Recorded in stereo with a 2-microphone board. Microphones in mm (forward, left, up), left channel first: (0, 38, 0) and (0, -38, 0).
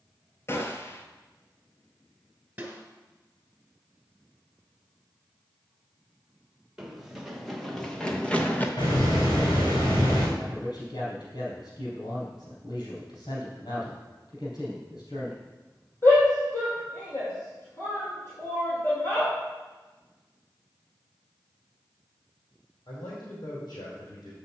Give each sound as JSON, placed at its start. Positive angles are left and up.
{"t": 0.5, "sound": "a gunshot", "side_deg": 35, "distance_m": 1.0}
{"t": 2.6, "sound": "a snare drum", "side_deg": -25, "distance_m": 1.5}
{"t": 6.8, "sound": "running footsteps", "side_deg": -10, "distance_m": 2.0}
{"t": 8.8, "sound": "a hiss", "side_deg": 65, "distance_m": 4.0}
{"t": 10.4, "sound": "a man speaking", "side_deg": 65, "distance_m": 3.5}
{"t": 16.0, "sound": "a shout", "side_deg": 30, "distance_m": 3.0}
{"t": 22.9, "sound": "a man speaking", "side_deg": 65, "distance_m": 4.0}